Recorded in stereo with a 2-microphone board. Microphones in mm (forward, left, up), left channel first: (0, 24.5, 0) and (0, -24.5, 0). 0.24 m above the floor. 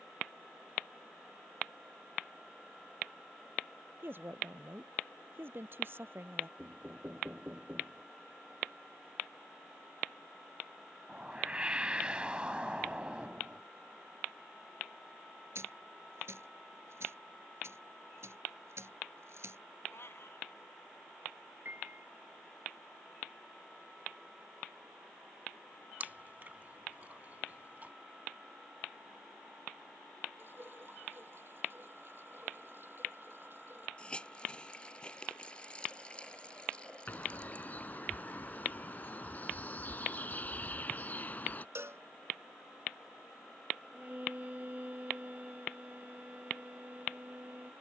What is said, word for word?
He is right, all right. He has been too suffering already.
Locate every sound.
4.0 s a woman speaking: 45° right (ahead or behind)
6.6 s knocking: 35° right (ahead or behind)
11.1 s a whoosh: 25° right (ahead or behind)
15.6 s a dropped coin: 65° right (ahead or behind)
19.9 s a cat meowing: 55° left (ahead or behind)
21.6 s a piano: 45° right (ahead or behind)
26.0 s chewing: 35° right (ahead or behind)
30.4 s dripping: 50° right (ahead or behind)
34.0 s a hiss: 25° left (ahead or behind)
37.1 s a bird: 35° left (ahead or behind)
41.8 s a cowbell: 65° right (ahead or behind)
43.9 s a violin: 35° right (ahead or behind)